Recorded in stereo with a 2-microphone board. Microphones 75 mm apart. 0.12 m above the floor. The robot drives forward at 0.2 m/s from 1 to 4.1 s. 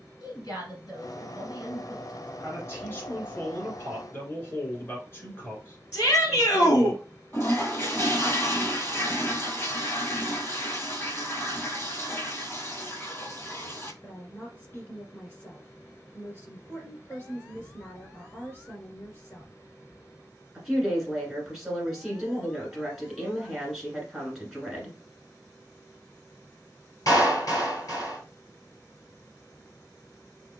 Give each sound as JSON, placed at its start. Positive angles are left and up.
{"t": 0.2, "sound": "a woman speaking", "side_deg": 55, "distance_m": 2.0}
{"t": 2.4, "sound": "a man speaking", "side_deg": 30, "distance_m": 2.0}
{"t": 5.9, "sound": "a shout", "side_deg": 45, "distance_m": 1.4}
{"t": 7.3, "sound": "a toilet flushing", "side_deg": 30, "distance_m": 0.7}
{"t": 14.0, "sound": "a woman speaking", "side_deg": 30, "distance_m": 2.0}
{"t": 20.6, "sound": "a woman speaking", "side_deg": -5, "distance_m": 1.9}
{"t": 27.1, "sound": "a clap", "side_deg": 55, "distance_m": 2.0}